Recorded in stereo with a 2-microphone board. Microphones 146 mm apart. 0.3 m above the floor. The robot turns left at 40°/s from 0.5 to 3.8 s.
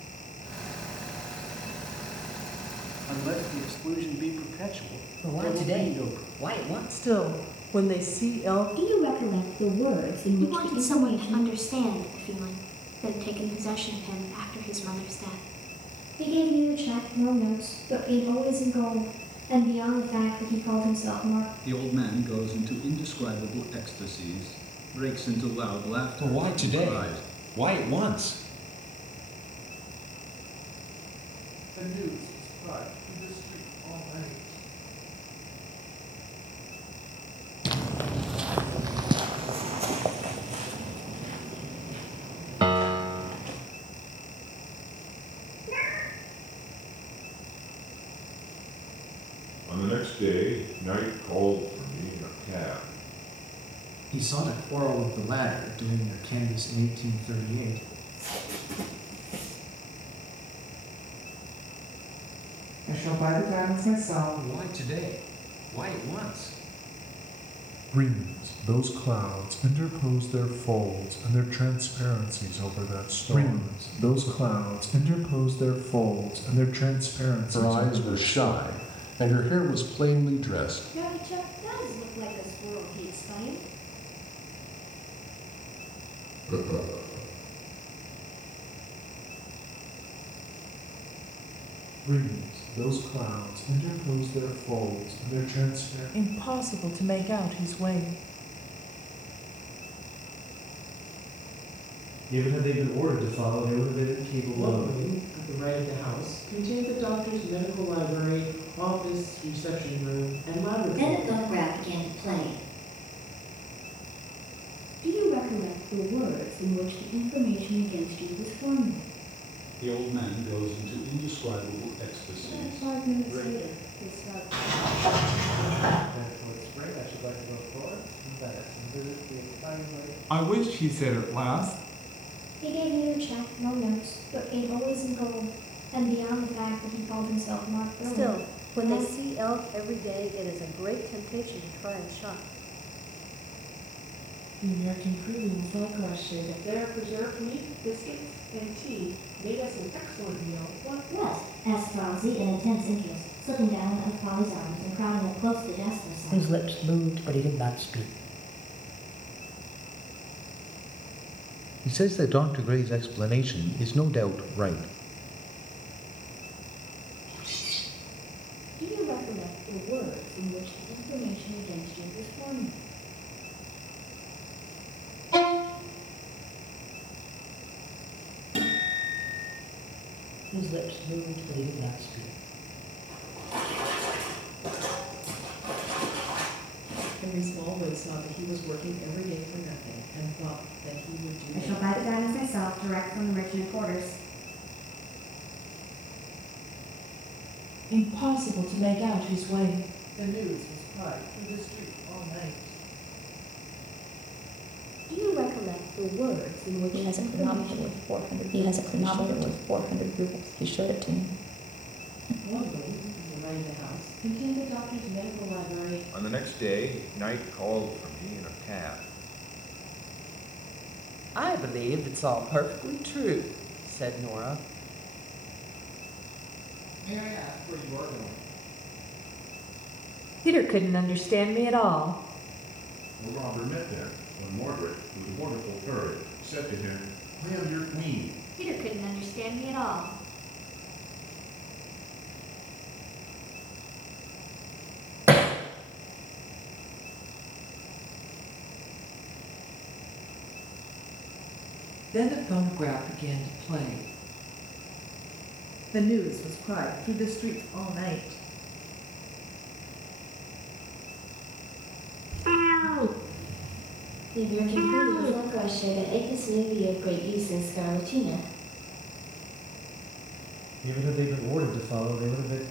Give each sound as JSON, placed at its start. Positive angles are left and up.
{"t": 3.1, "sound": "a man speaking", "side_deg": -20, "distance_m": 1.8}
{"t": 5.2, "sound": "a man speaking", "side_deg": 10, "distance_m": 1.4}
{"t": 6.9, "sound": "a woman speaking", "side_deg": 15, "distance_m": 1.4}
{"t": 8.8, "sound": "a woman speaking", "side_deg": 55, "distance_m": 3.0}
{"t": 10.4, "sound": "a woman speaking", "side_deg": -5, "distance_m": 2.5}
{"t": 16.2, "sound": "a woman speaking", "side_deg": -70, "distance_m": 5.5}
{"t": 21.6, "sound": "a man speaking", "side_deg": 5, "distance_m": 3.0}
{"t": 26.2, "sound": "a man speaking", "side_deg": -50, "distance_m": 1.7}
{"t": 31.7, "sound": "a woman speaking", "side_deg": -35, "distance_m": 6.0}
{"t": 37.6, "sound": "footsteps", "side_deg": 35, "distance_m": 0.6}
{"t": 42.6, "sound": "a piano", "side_deg": -30, "distance_m": 0.6}
{"t": 45.7, "sound": "a cat meowing", "side_deg": 80, "distance_m": 1.7}
{"t": 49.7, "sound": "a man speaking", "side_deg": -45, "distance_m": 6.0}
{"t": 54.1, "sound": "a man speaking", "side_deg": -30, "distance_m": 2.5}
{"t": 57.9, "sound": "tape being pulled", "side_deg": -45, "distance_m": 8.0}
{"t": 62.9, "sound": "a woman speaking", "side_deg": -60, "distance_m": 2.5}
{"t": 64.4, "sound": "a man speaking", "side_deg": 5, "distance_m": 2.0}
{"t": 67.9, "sound": "a man speaking", "side_deg": -15, "distance_m": 1.6}
{"t": 73.3, "sound": "a man speaking", "side_deg": 15, "distance_m": 1.3}
{"t": 77.5, "sound": "a man speaking", "side_deg": 35, "distance_m": 1.3}
{"t": 80.9, "sound": "a woman speaking", "side_deg": 30, "distance_m": 3.5}
{"t": 86.5, "sound": "laughter", "side_deg": 5, "distance_m": 3.5}
{"t": 92.0, "sound": "a man speaking", "side_deg": -40, "distance_m": 6.5}
{"t": 96.1, "sound": "a woman speaking", "side_deg": 20, "distance_m": 1.0}
{"t": 102.3, "sound": "a man speaking", "side_deg": -55, "distance_m": 2.0}
{"t": 104.5, "sound": "a woman speaking", "side_deg": 20, "distance_m": 4.0}
{"t": 111.0, "sound": "a woman speaking", "side_deg": -75, "distance_m": 5.0}
{"t": 115.0, "sound": "a woman speaking", "side_deg": -65, "distance_m": 3.0}
{"t": 119.8, "sound": "a man speaking", "side_deg": -30, "distance_m": 7.5}
{"t": 122.4, "sound": "a woman speaking", "side_deg": -15, "distance_m": 3.0}
{"t": 124.5, "sound": "a sliding door", "side_deg": -40, "distance_m": 7.5}
{"t": 126.1, "sound": "a man speaking", "side_deg": -55, "distance_m": 7.0}
{"t": 130.3, "sound": "a man speaking", "side_deg": -5, "distance_m": 2.5}
{"t": 132.6, "sound": "a woman speaking", "side_deg": -45, "distance_m": 6.0}
{"t": 138.0, "sound": "a woman speaking", "side_deg": -20, "distance_m": 1.0}
{"t": 144.6, "sound": "a woman speaking", "side_deg": -55, "distance_m": 4.5}
{"t": 146.6, "sound": "a woman speaking", "side_deg": -40, "distance_m": 5.5}
{"t": 151.1, "sound": "a woman speaking", "side_deg": -70, "distance_m": 2.5}
{"t": 156.3, "sound": "a man speaking", "side_deg": 10, "distance_m": 1.5}
{"t": 161.8, "sound": "a man speaking", "side_deg": 5, "distance_m": 0.9}
{"t": 167.3, "sound": "a bird", "side_deg": -50, "distance_m": 8.0}
{"t": 168.8, "sound": "a woman speaking", "side_deg": -70, "distance_m": 7.5}
{"t": 175.3, "sound": "a violin", "side_deg": 25, "distance_m": 1.3}
{"t": 178.6, "sound": "a guitar", "side_deg": -50, "distance_m": 2.5}
{"t": 180.5, "sound": "a man speaking", "side_deg": -70, "distance_m": 3.5}
{"t": 183.1, "sound": "a drawer", "side_deg": -30, "distance_m": 6.0}
{"t": 187.2, "sound": "a woman speaking", "side_deg": -75, "distance_m": 4.0}
{"t": 191.5, "sound": "a woman speaking", "side_deg": 5, "distance_m": 4.0}
{"t": 197.9, "sound": "a woman speaking", "side_deg": -40, "distance_m": 8.0}
{"t": 200.2, "sound": "a woman speaking", "side_deg": -45, "distance_m": 5.5}
{"t": 205.1, "sound": "a woman speaking", "side_deg": -20, "distance_m": 1.3}
{"t": 206.9, "sound": "a woman speaking", "side_deg": -35, "distance_m": 1.2}
{"t": 208.5, "sound": "a woman speaking", "side_deg": -35, "distance_m": 1.2}
{"t": 212.4, "sound": "a woman speaking", "side_deg": -75, "distance_m": 3.5}
{"t": 216.1, "sound": "a man speaking", "side_deg": 15, "distance_m": 1.3}
{"t": 221.3, "sound": "a woman speaking", "side_deg": -10, "distance_m": 1.1}
{"t": 227.0, "sound": "a man speaking", "side_deg": -60, "distance_m": 3.5}
{"t": 230.4, "sound": "a woman speaking", "side_deg": 15, "distance_m": 0.9}
{"t": 233.2, "sound": "a man speaking", "side_deg": -70, "distance_m": 3.5}
{"t": 238.6, "sound": "a woman speaking", "side_deg": 0, "distance_m": 3.5}
{"t": 245.3, "sound": "hammering", "side_deg": -20, "distance_m": 4.0}
{"t": 252.1, "sound": "a woman speaking", "side_deg": 0, "distance_m": 4.0}
{"t": 255.9, "sound": "a woman speaking", "side_deg": 20, "distance_m": 3.5}
{"t": 262.3, "sound": "a cat meowing", "side_deg": -85, "distance_m": 0.8}
{"t": 264.3, "sound": "a woman speaking", "side_deg": -35, "distance_m": 8.0}
{"t": 270.8, "sound": "a man speaking", "side_deg": -35, "distance_m": 1.2}